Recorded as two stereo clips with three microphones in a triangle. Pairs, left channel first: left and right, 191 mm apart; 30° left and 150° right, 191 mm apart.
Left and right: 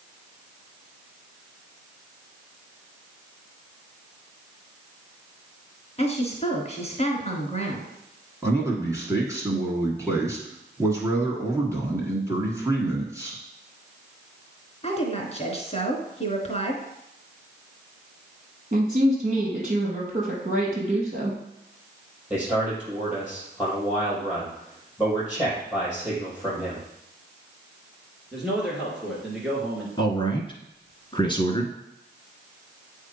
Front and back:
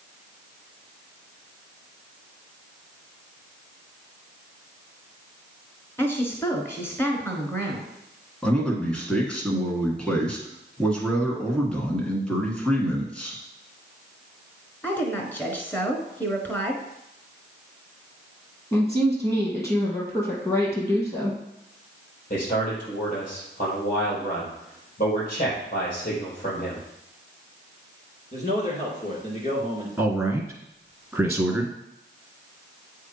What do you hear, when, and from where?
6.0 s a woman speaking: 100° left, 1.4 m
8.4 s a man speaking: 50° right, 1.5 m
14.8 s a woman speaking: 105° left, 1.3 m
18.7 s a woman speaking: 45° right, 3 m
22.3 s a man speaking: 5° right, 3.5 m
28.3 s a man speaking: 5° right, 2.5 m
30.0 s a man speaking: 130° left, 1.5 m